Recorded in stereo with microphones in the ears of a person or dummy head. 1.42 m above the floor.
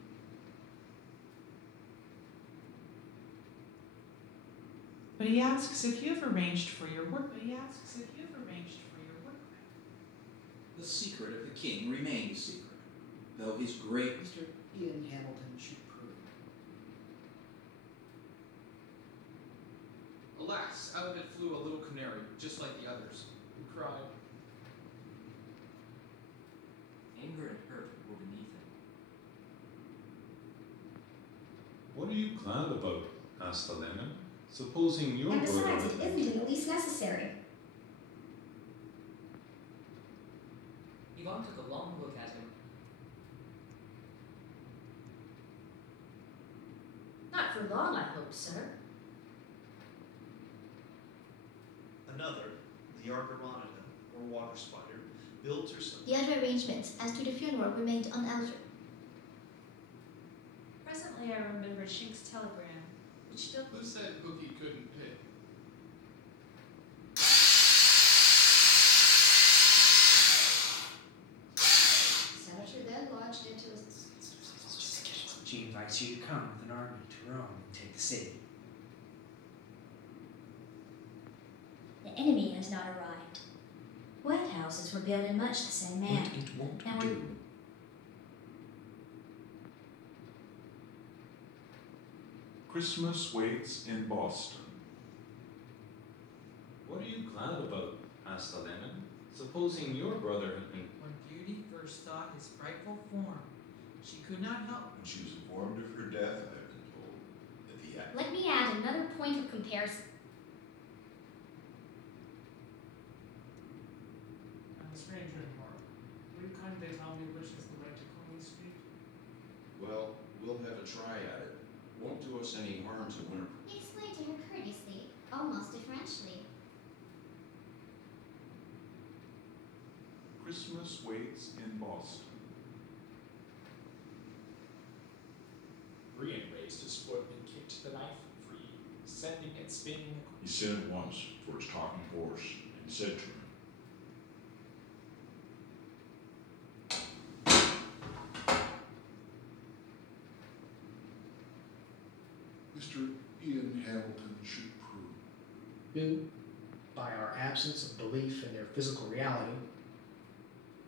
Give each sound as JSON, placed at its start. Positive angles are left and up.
{"t": 5.2, "sound": "a woman speaking", "side_deg": 35, "distance_m": 0.5}
{"t": 7.3, "sound": "a woman speaking", "side_deg": 40, "distance_m": 1.1}
{"t": 10.8, "sound": "a man speaking", "side_deg": -30, "distance_m": 1.0}
{"t": 14.2, "sound": "a man speaking", "side_deg": 75, "distance_m": 0.7}
{"t": 20.4, "sound": "a man speaking", "side_deg": -55, "distance_m": 0.6}
{"t": 27.1, "sound": "a man speaking", "side_deg": 80, "distance_m": 1.5}
{"t": 31.9, "sound": "a man speaking", "side_deg": -20, "distance_m": 0.6}
{"t": 35.3, "sound": "a woman speaking", "side_deg": 80, "distance_m": 1.5}
{"t": 41.2, "sound": "a man speaking", "side_deg": -40, "distance_m": 0.8}
{"t": 47.3, "sound": "a woman speaking", "side_deg": 30, "distance_m": 1.0}
{"t": 52.1, "sound": "a man speaking", "side_deg": 40, "distance_m": 1.0}
{"t": 56.1, "sound": "a woman speaking", "side_deg": 70, "distance_m": 0.7}
{"t": 60.9, "sound": "a woman speaking", "side_deg": 65, "distance_m": 1.0}
{"t": 63.7, "sound": "a man speaking", "side_deg": -65, "distance_m": 0.6}
{"t": 67.2, "sound": "a drill", "side_deg": 65, "distance_m": 1.6}
{"t": 72.3, "sound": "a woman speaking", "side_deg": 0, "distance_m": 1.1}
{"t": 73.9, "sound": "whispering", "side_deg": 55, "distance_m": 0.8}
{"t": 75.5, "sound": "a man speaking", "side_deg": 15, "distance_m": 0.8}
{"t": 82.0, "sound": "a woman speaking", "side_deg": 0, "distance_m": 0.7}
{"t": 84.2, "sound": "a woman speaking", "side_deg": 35, "distance_m": 0.7}
{"t": 86.1, "sound": "a man speaking", "side_deg": 45, "distance_m": 0.5}
{"t": 92.7, "sound": "a man speaking", "side_deg": -15, "distance_m": 0.7}
{"t": 96.9, "sound": "a man speaking", "side_deg": 10, "distance_m": 1.1}
{"t": 101.0, "sound": "a woman speaking", "side_deg": 45, "distance_m": 0.6}
{"t": 104.9, "sound": "a man speaking", "side_deg": 60, "distance_m": 1.3}
{"t": 108.1, "sound": "a woman speaking", "side_deg": 25, "distance_m": 0.6}
{"t": 114.8, "sound": "a woman speaking", "side_deg": 70, "distance_m": 1.4}
{"t": 119.8, "sound": "a man speaking", "side_deg": -45, "distance_m": 1.0}
{"t": 123.7, "sound": "a woman speaking", "side_deg": 85, "distance_m": 0.7}
{"t": 130.4, "sound": "a man speaking", "side_deg": -10, "distance_m": 0.6}
{"t": 136.1, "sound": "a man speaking", "side_deg": 35, "distance_m": 0.8}
{"t": 140.4, "sound": "a man speaking", "side_deg": -50, "distance_m": 0.7}
{"t": 146.9, "sound": "a door slam", "side_deg": 0, "distance_m": 0.7}
{"t": 152.7, "sound": "a man speaking", "side_deg": 5, "distance_m": 0.8}
{"t": 155.9, "sound": "a man speaking", "side_deg": -20, "distance_m": 0.6}